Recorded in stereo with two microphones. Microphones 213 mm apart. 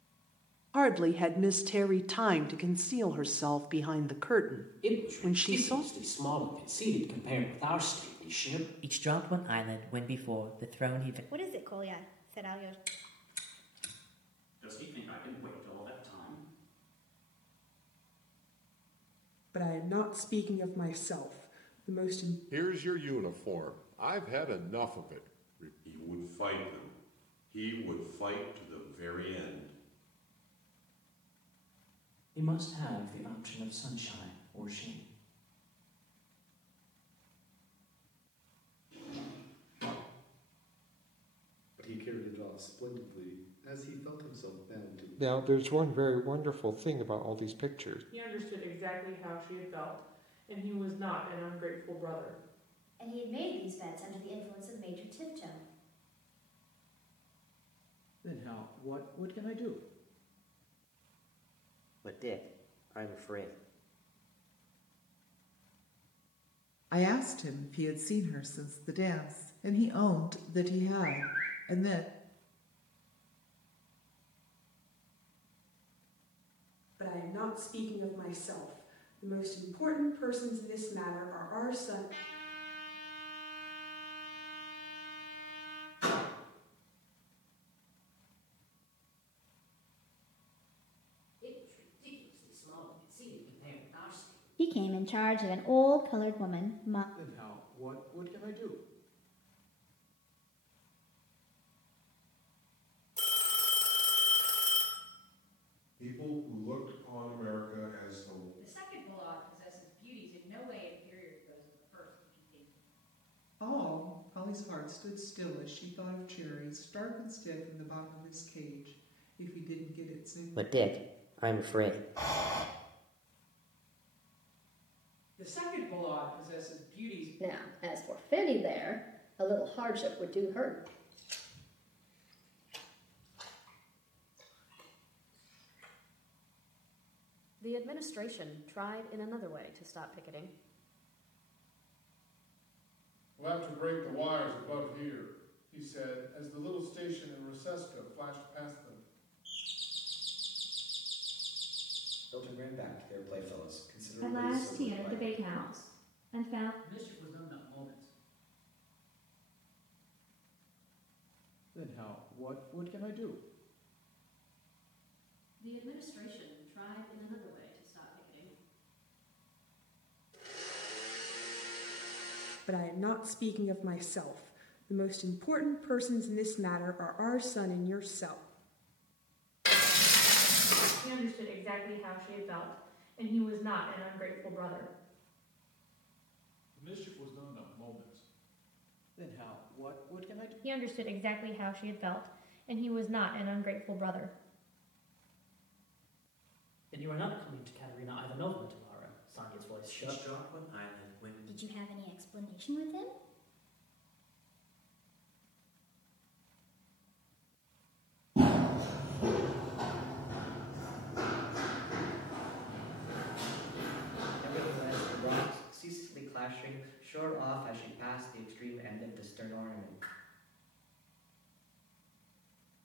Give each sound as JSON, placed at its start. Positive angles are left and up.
{"t": 0.7, "sound": "a woman speaking", "side_deg": -5, "distance_m": 0.6}
{"t": 4.8, "sound": "a man speaking", "side_deg": 30, "distance_m": 2.5}
{"t": 8.8, "sound": "a man speaking", "side_deg": -35, "distance_m": 0.8}
{"t": 11.3, "sound": "a woman speaking", "side_deg": -35, "distance_m": 0.7}
{"t": 12.9, "sound": "chewing", "side_deg": 35, "distance_m": 1.7}
{"t": 14.6, "sound": "a man speaking", "side_deg": 85, "distance_m": 7.5}
{"t": 19.5, "sound": "a woman speaking", "side_deg": 50, "distance_m": 1.1}
{"t": 22.5, "sound": "a man speaking", "side_deg": -40, "distance_m": 0.6}
{"t": 25.9, "sound": "a man speaking", "side_deg": 80, "distance_m": 3.0}
{"t": 32.4, "sound": "a man speaking", "side_deg": 20, "distance_m": 2.5}
{"t": 38.9, "sound": "a drawer", "side_deg": 50, "distance_m": 7.0}
{"t": 41.8, "sound": "a man speaking", "side_deg": 60, "distance_m": 3.0}
{"t": 45.2, "sound": "a man speaking", "side_deg": -25, "distance_m": 0.6}
{"t": 48.1, "sound": "a woman speaking", "side_deg": -15, "distance_m": 4.0}
{"t": 53.0, "sound": "a woman speaking", "side_deg": 0, "distance_m": 3.5}
{"t": 58.2, "sound": "a man speaking", "side_deg": 70, "distance_m": 1.0}
{"t": 62.0, "sound": "a man speaking", "side_deg": 10, "distance_m": 1.1}
{"t": 66.9, "sound": "a woman speaking", "side_deg": 60, "distance_m": 0.7}
{"t": 71.0, "sound": "a bird", "side_deg": 90, "distance_m": 7.5}
{"t": 77.0, "sound": "a woman speaking", "side_deg": 85, "distance_m": 4.0}
{"t": 82.1, "sound": "a trumpet", "side_deg": 50, "distance_m": 2.5}
{"t": 86.0, "sound": "a door slam", "side_deg": 75, "distance_m": 7.0}
{"t": 91.4, "sound": "a man speaking", "side_deg": 50, "distance_m": 5.5}
{"t": 94.6, "sound": "a woman speaking", "side_deg": 25, "distance_m": 0.5}
{"t": 97.2, "sound": "a man speaking", "side_deg": 20, "distance_m": 3.0}
{"t": 103.2, "sound": "a phone ringing", "side_deg": 35, "distance_m": 3.0}
{"t": 106.0, "sound": "a man speaking", "side_deg": 45, "distance_m": 5.0}
{"t": 108.6, "sound": "a woman speaking", "side_deg": 70, "distance_m": 6.5}
{"t": 113.6, "sound": "a woman speaking", "side_deg": 65, "distance_m": 2.0}
{"t": 120.6, "sound": "a man speaking", "side_deg": -20, "distance_m": 0.8}
{"t": 122.2, "sound": "breathing", "side_deg": 15, "distance_m": 1.5}
{"t": 125.4, "sound": "a woman speaking", "side_deg": 35, "distance_m": 8.0}
{"t": 127.4, "sound": "a woman speaking", "side_deg": -5, "distance_m": 2.5}
{"t": 130.9, "sound": "footsteps", "side_deg": -10, "distance_m": 1.6}
{"t": 137.6, "sound": "a woman speaking", "side_deg": -10, "distance_m": 0.9}
{"t": 143.4, "sound": "a man speaking", "side_deg": 35, "distance_m": 4.5}
{"t": 149.4, "sound": "a doorbell", "side_deg": 25, "distance_m": 1.9}
{"t": 152.3, "sound": "a man speaking", "side_deg": 40, "distance_m": 4.5}
{"t": 154.2, "sound": "a woman speaking", "side_deg": -30, "distance_m": 1.4}
{"t": 156.8, "sound": "a man speaking", "side_deg": 70, "distance_m": 6.0}
{"t": 161.8, "sound": "a man speaking", "side_deg": 20, "distance_m": 1.0}
{"t": 165.6, "sound": "a woman speaking", "side_deg": 85, "distance_m": 8.0}
{"t": 170.3, "sound": "a blender", "side_deg": -30, "distance_m": 1.5}
{"t": 172.7, "sound": "a woman speaking", "side_deg": 55, "distance_m": 0.9}
{"t": 179.7, "sound": "frying", "side_deg": 60, "distance_m": 1.8}
{"t": 181.0, "sound": "a woman speaking", "side_deg": 10, "distance_m": 5.0}
{"t": 186.8, "sound": "a man speaking", "side_deg": 40, "distance_m": 7.5}
{"t": 189.2, "sound": "a man speaking", "side_deg": 30, "distance_m": 1.6}
{"t": 190.6, "sound": "a woman speaking", "side_deg": -35, "distance_m": 0.7}
{"t": 196.9, "sound": "a man speaking", "side_deg": 40, "distance_m": 3.0}
{"t": 200.0, "sound": "a man speaking", "side_deg": 75, "distance_m": 5.0}
{"t": 201.5, "sound": "a woman speaking", "side_deg": 55, "distance_m": 1.8}
{"t": 208.4, "sound": "running footsteps", "side_deg": -25, "distance_m": 1.1}
{"t": 214.4, "sound": "a man speaking", "side_deg": 65, "distance_m": 4.0}
{"t": 220.0, "sound": "a whoosh", "side_deg": 45, "distance_m": 8.0}